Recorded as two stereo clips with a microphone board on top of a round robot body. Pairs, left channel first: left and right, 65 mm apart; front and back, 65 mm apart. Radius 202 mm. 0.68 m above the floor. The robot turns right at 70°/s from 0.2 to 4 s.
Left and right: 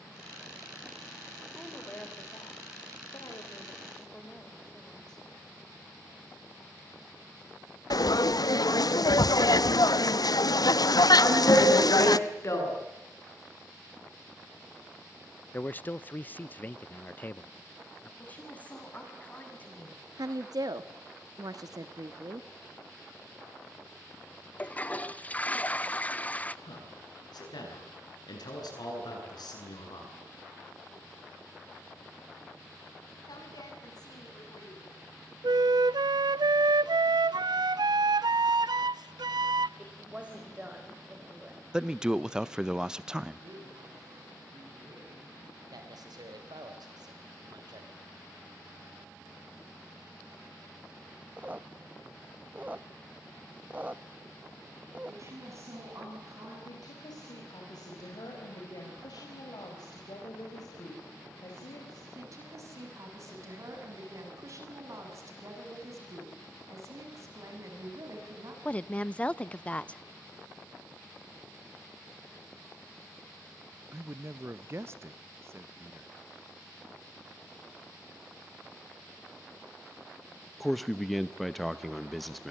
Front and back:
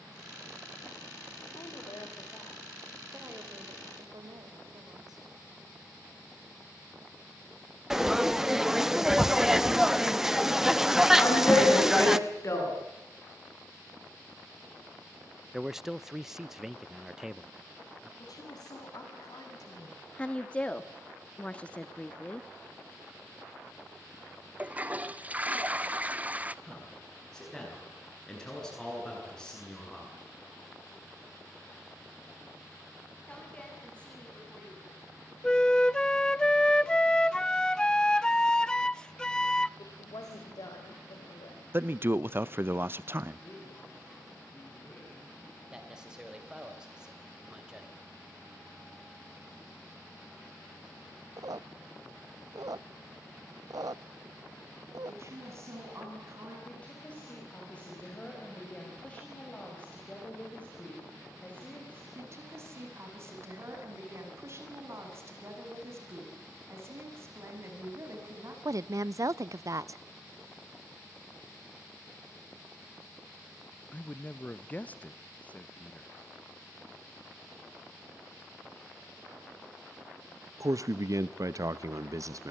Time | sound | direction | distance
1.6 | a woman speaking | straight ahead | 4.5 m
7.9 | frying | 95° left | 1.2 m
11.2 | a woman speaking | 45° left | 8.5 m
15.5 | a man speaking | 100° left | 0.8 m
18.2 | a woman speaking | 20° left | 8.5 m
20.2 | a woman speaking | 70° right | 1.5 m
24.6 | a toilet flushing | 135° left | 0.9 m
26.6 | a man speaking | 80° left | 9.5 m
33.2 | a woman speaking | 70° left | 8 m
35.4 | a flute | 80° right | 0.5 m
39.8 | a woman speaking | 20° right | 4.5 m
41.7 | a man speaking | 160° right | 1.0 m
43.4 | a man speaking | 65° right | 6.5 m
45.7 | a man speaking | 100° right | 4.5 m
51.4 | a squeak | 155° right | 0.6 m
55.1 | a woman speaking | 135° right | 7.5 m
56.6 | a woman speaking | 70° left | 5.5 m
62.1 | a woman speaking | 135° right | 7 m
68.7 | a woman speaking | 155° left | 0.7 m
73.9 | a man speaking | 60° right | 1.1 m
80.6 | a man speaking | straight behind | 1.0 m